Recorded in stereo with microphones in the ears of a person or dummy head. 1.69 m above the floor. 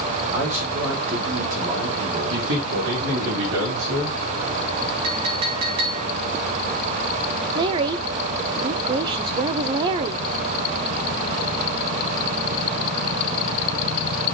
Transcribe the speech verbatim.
I'd like to eat my meal. Do you think anything can be done still? Larry? Good gracious, where was Larry?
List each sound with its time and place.
0.3 s a man speaking: 50° right (ahead or behind), 5.5 m
2.3 s a man speaking: 80° right, 4 m
5.0 s a clink: 25° right (ahead or behind), 0.7 m
7.5 s a woman speaking: 25° right (ahead or behind), 0.5 m